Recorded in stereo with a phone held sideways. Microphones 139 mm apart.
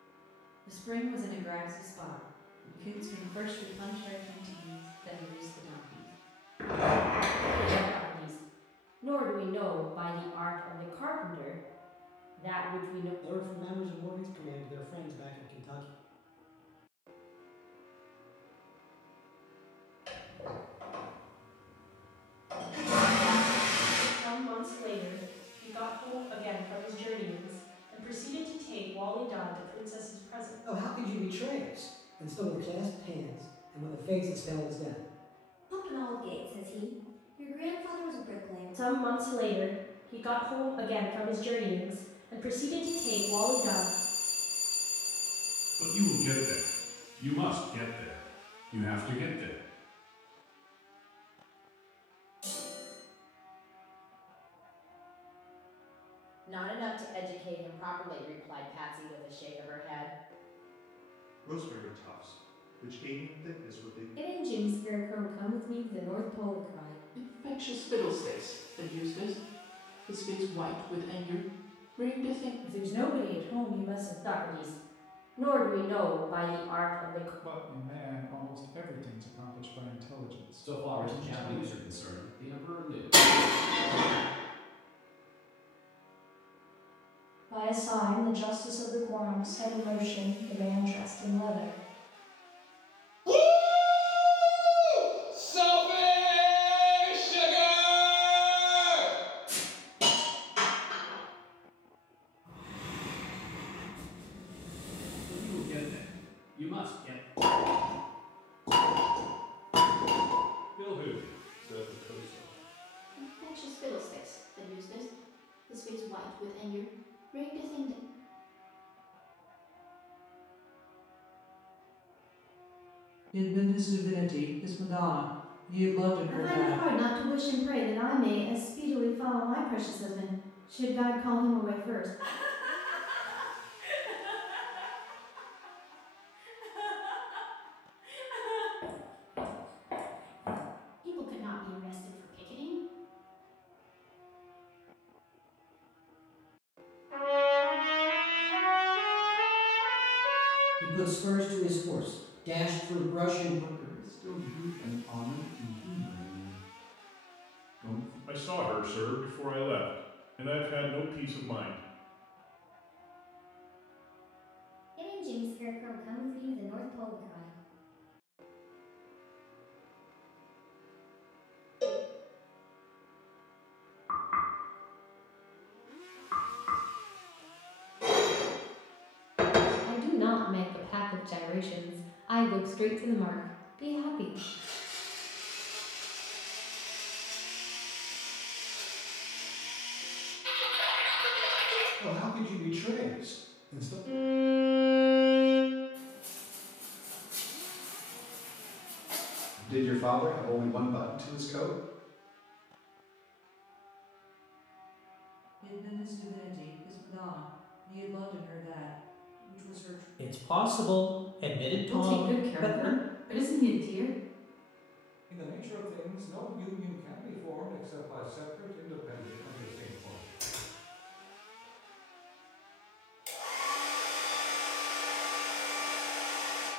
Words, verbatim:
The spring was in a grassy spot, and Coonskin first replenished our canteens, then released the donkeys. The donkeys. Nor do we know by the art of the carpenter that which we know. They were from members of Morgan's command to their friends back in Kentucky. Some months later, he got home again from his journeyings and proceeded to take Wali Dad to Princess's present. Oh, how could you betray us? And still with clasped hands and with a face that spelled his death. Up in Aldgate, says he. Your grandfather was a bricklayer. Some months later, he got home again from his journeyings and proceeded to take Wali Dad. But you will get there. You must get there. You have to get there. Not enough to educate him properly, replied Patsy with a shake of her head. Rosemary tufts, which gain thickness with the... Get in, Jimmy Scarecrow, come with me to the North Pole, he cried. Infectious fiddlesticks, said Eustace, his face white with anger. Bring to think... If there's nobody at home, you must have Socrates. Nor do we know by the art of the... But in man, almost everything's accomplished by intelligence. So far as the Japanese are concerned, the Emperor knew. By a sign, the justice of the quorum set in motion the man dressed in leather. Woo! Selfish sugar! You will get there. You must get there. Bill who? Said the coaster. Infectious fiddlesticks, said Eustace, his face white with anger. Bring the thing down. In business divinity, this Madonna, ye had loved in her I find it hard not to wish and pray that I may as speedily follow my precious husband, should God call him away first. People could not be arrested for picketing. He put spurs to his horse, dashed through brush and... But there is still youth and honor and humor in you. I saw her, sir, before I left, and I have had no peace of mind. Get in, Jimmy Scarecrow, come with me to the North Pole, he cried. Not make a pack of gyrations. I look straight to the mark. Be happy. Oh, how could you betray us? And stuff. Did your father have only one button to his coat? In his divinity, his Madonna, he had loved in her that. Was her it's possible, admitted Tom. We'll take good care of her. But isn't he a dear? In the nature of things, no union can be formed except by separate, independent, and distinct forms.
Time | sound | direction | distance
0.7 | a woman speaking | 30° right (ahead or behind) | 0.8 m
6.6 | a zipper | 70° right (ahead or behind) | 1.4 m
7.9 | a man speaking | 50° right (ahead or behind) | 0.6 m
13.2 | a man speaking | 30° left (ahead or behind) | 0.5 m
20.1 | a toilet flushing | 75° right (ahead or behind) | 1.7 m
24.2 | a woman speaking | 70° right (ahead or behind) | 1.6 m
30.6 | a man speaking | 45° right (ahead or behind) | 1.5 m
35.7 | a woman speaking | 60° right (ahead or behind) | 1.9 m
38.7 | a woman speaking | 15° right (ahead or behind) | 0.7 m
42.9 | a bell | 75° left (ahead or behind) | 0.6 m
45.8 | a man speaking | 65° right (ahead or behind) | 1.1 m
52.4 | a chime | 10° left (ahead or behind) | 1.0 m
56.5 | a woman speaking | 50° right (ahead or behind) | 1.4 m
61.5 | a man speaking | 30° right (ahead or behind) | 1.2 m
64.2 | a woman speaking | 40° left (ahead or behind) | 0.7 m
67.2 | a woman speaking | 50° right (ahead or behind) | 1.4 m
72.6 | a woman speaking | 30° left (ahead or behind) | 0.8 m
74.2 | a man speaking | 20° left (ahead or behind) | 0.9 m
77.4 | a man speaking | 35° right (ahead or behind) | 0.6 m
80.6 | a man speaking | 60° right (ahead or behind) | 1.1 m
83.1 | breaking glass | 40° right (ahead or behind) | 0.9 m
87.5 | a woman speaking | 65° right (ahead or behind) | 1.8 m
93.3 | a shout | 35° right (ahead or behind) | 1.2 m
99.5 | a hiss | 55° right (ahead or behind) | 1.4 m
102.5 | breathing | 35° right (ahead or behind) | 0.8 m
105.3 | a man speaking | 15° right (ahead or behind) | 0.8 m
107.4 | knocking | 45° left (ahead or behind) | 0.7 m
110.8 | a man speaking | 25° left (ahead or behind) | 0.6 m
113.2 | a woman speaking | 10° right (ahead or behind) | 1.5 m
123.3 | a woman speaking | 30° right (ahead or behind) | 0.8 m
126.3 | a woman speaking | centre (ahead or behind) | 1.1 m
132.2 | laughter | 25° right (ahead or behind) | 1.5 m
138.8 | footsteps | centre (ahead or behind) | 0.8 m
141.0 | a woman speaking | 25° right (ahead or behind) | 1.7 m
147.1 | a trumpet | 70° right (ahead or behind) | 1.3 m
150.8 | a man speaking | 40° left (ahead or behind) | 1.1 m
153.8 | a man speaking | 10° right (ahead or behind) | 0.9 m
158.3 | a man speaking | 15° right (ahead or behind) | 0.6 m
165.0 | a woman speaking | 40° right (ahead or behind) | 0.6 m
171.8 | a cowbell | 5° left (ahead or behind) | 0.6 m
174.1 | knocking | 5° left (ahead or behind) | 0.6 m
178.0 | dishes clattering | 15° right (ahead or behind) | 1.0 m
179.9 | a woman speaking | 45° left (ahead or behind) | 0.6 m
184.3 | a blender | 20° right (ahead or behind) | 1.4 m
190.4 | typing on a keyboard | 5° right (ahead or behind) | 0.8 m
192.0 | a man speaking | 40° right (ahead or behind) | 0.8 m
194.1 | a violin | 45° right (ahead or behind) | 1.6 m
195.9 | footsteps | 10° right (ahead or behind) | 1.3 m
199.6 | a man speaking | 15° right (ahead or behind) | 1.1 m
205.6 | a woman speaking | 40° right (ahead or behind) | 0.6 m
210.2 | a man speaking | 40° left (ahead or behind) | 0.6 m
211.9 | a woman speaking | 20° right (ahead or behind) | 1.5 m
215.3 | a man speaking | 10° right (ahead or behind) | 1.2 m
220.4 | a finger snap | 55° right (ahead or behind) | 1.8 m
223.3 | a hair dryer | 65° left (ahead or behind) | 0.8 m